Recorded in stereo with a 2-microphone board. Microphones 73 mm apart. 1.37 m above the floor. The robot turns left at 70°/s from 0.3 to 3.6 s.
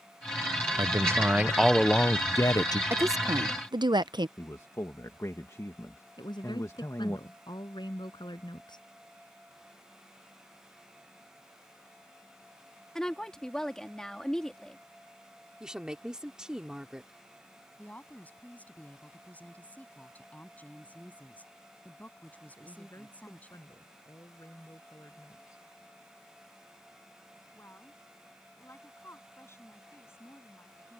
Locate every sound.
0.8 s a man speaking: 120° right; by 2.8 s 100° left
2.9 s a woman speaking: 35° right; by 4.3 s 80° right
4.4 s a man speaking: 45° left (ahead or behind)
6.2 s a woman speaking: 85° left
12.9 s a woman speaking: 10° left (ahead or behind)
15.6 s a woman speaking: 10° right (ahead or behind)
17.8 s a woman speaking: 20° left (ahead or behind)
22.6 s a woman speaking: 45° left (ahead or behind)
27.5 s a woman speaking: 35° left (ahead or behind)